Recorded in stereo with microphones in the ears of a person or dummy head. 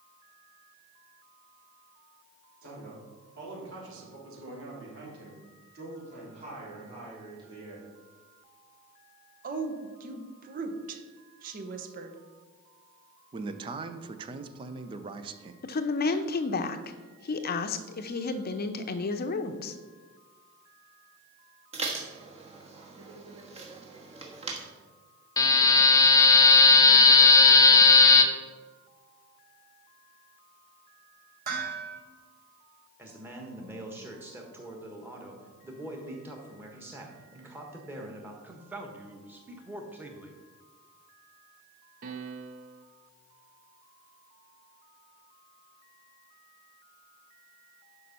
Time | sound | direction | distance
2.6 | a man speaking | 60° right (ahead or behind) | 4 m
9.4 | a woman speaking | 50° right (ahead or behind) | 1.0 m
13.3 | a man speaking | 35° right (ahead or behind) | 0.6 m
15.6 | a woman speaking | 45° left (ahead or behind) | 0.6 m
21.7 | dishes clattering | 40° right (ahead or behind) | 1.2 m
25.4 | a buzzer | 25° left (ahead or behind) | 1.0 m
31.4 | dishes clattering | 60° right (ahead or behind) | 3.5 m
33.0 | a man speaking | 20° right (ahead or behind) | 1.4 m
38.4 | a man speaking | 15° right (ahead or behind) | 1.1 m
42.0 | a piano | 45° right (ahead or behind) | 1.0 m